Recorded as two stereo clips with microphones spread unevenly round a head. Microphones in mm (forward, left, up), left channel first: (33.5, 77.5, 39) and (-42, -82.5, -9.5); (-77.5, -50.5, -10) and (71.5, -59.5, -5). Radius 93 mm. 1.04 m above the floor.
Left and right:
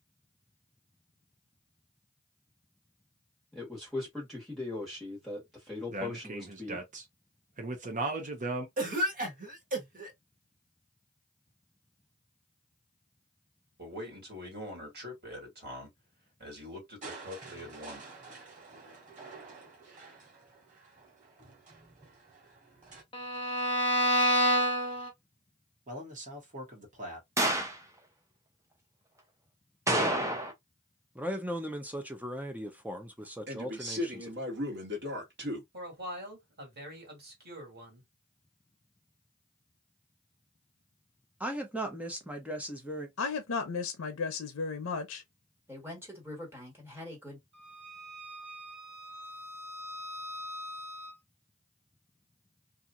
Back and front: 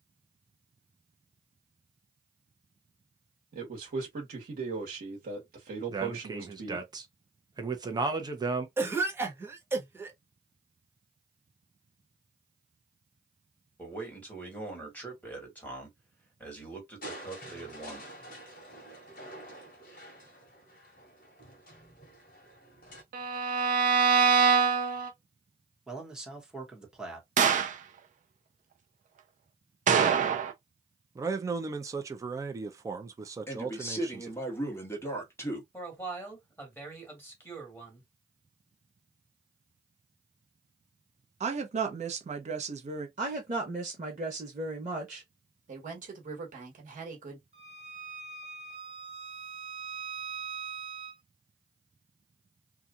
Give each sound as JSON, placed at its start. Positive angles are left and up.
{"t": 3.5, "sound": "a man speaking", "azimuth_deg": -25, "distance_m": 1.2}
{"t": 5.9, "sound": "a man speaking", "azimuth_deg": -70, "distance_m": 0.7}
{"t": 8.8, "sound": "a cough", "azimuth_deg": -80, "distance_m": 1.4}
{"t": 13.8, "sound": "a man speaking", "azimuth_deg": -105, "distance_m": 1.9}
{"t": 17.0, "sound": "crushing", "azimuth_deg": -170, "distance_m": 1.3}
{"t": 23.1, "sound": "a violin", "azimuth_deg": -5, "distance_m": 0.8}
{"t": 25.9, "sound": "a man speaking", "azimuth_deg": -90, "distance_m": 1.4}
{"t": 27.4, "sound": "a gunshot", "azimuth_deg": -45, "distance_m": 0.6}
{"t": 31.1, "sound": "a man speaking", "azimuth_deg": -60, "distance_m": 0.6}
{"t": 33.5, "sound": "a man speaking", "azimuth_deg": -110, "distance_m": 1.4}
{"t": 35.7, "sound": "a man speaking", "azimuth_deg": -110, "distance_m": 1.9}
{"t": 41.4, "sound": "a woman speaking", "azimuth_deg": -40, "distance_m": 0.8}
{"t": 43.2, "sound": "a woman speaking", "azimuth_deg": 50, "distance_m": 0.7}
{"t": 45.7, "sound": "a woman speaking", "azimuth_deg": -40, "distance_m": 1.5}
{"t": 47.5, "sound": "a violin", "azimuth_deg": -50, "distance_m": 1.6}